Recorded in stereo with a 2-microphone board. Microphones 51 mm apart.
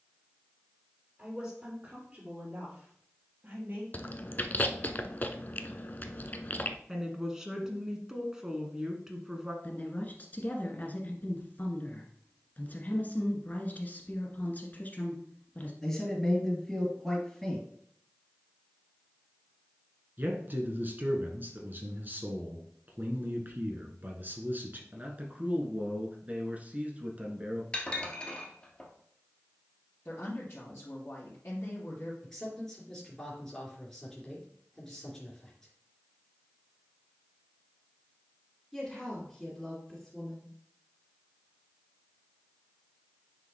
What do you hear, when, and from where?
1.2 s a woman speaking: 25° right (ahead or behind), 3 m; by 3.8 s 45° right (ahead or behind), 4 m
3.9 s chewing: 40° left (ahead or behind), 0.5 m
6.9 s a woman speaking: 10° right (ahead or behind), 1.3 m
9.6 s a woman speaking: 35° left (ahead or behind), 1.6 m
15.8 s a man speaking: 5° left (ahead or behind), 2.5 m
20.2 s a man speaking: 40° right (ahead or behind), 1.5 m
24.9 s a man speaking: 30° right (ahead or behind), 1.5 m
27.7 s dishes clattering: 20° left (ahead or behind), 1.5 m
30.1 s a woman speaking: 50° left (ahead or behind), 3 m
32.2 s a man speaking: 10° left (ahead or behind), 2.5 m
38.7 s a woman speaking: 5° left (ahead or behind), 2 m